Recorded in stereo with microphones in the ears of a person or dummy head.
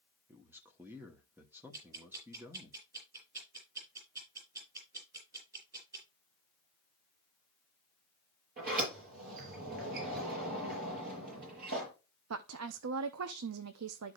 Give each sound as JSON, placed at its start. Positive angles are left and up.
{"t": 0.3, "sound": "a man speaking", "side_deg": -10, "distance_m": 1.0}
{"t": 1.7, "sound": "ticking", "side_deg": -25, "distance_m": 5.5}
{"t": 8.6, "sound": "a sliding door", "side_deg": -50, "distance_m": 6.0}
{"t": 12.3, "sound": "a woman speaking", "side_deg": -80, "distance_m": 0.5}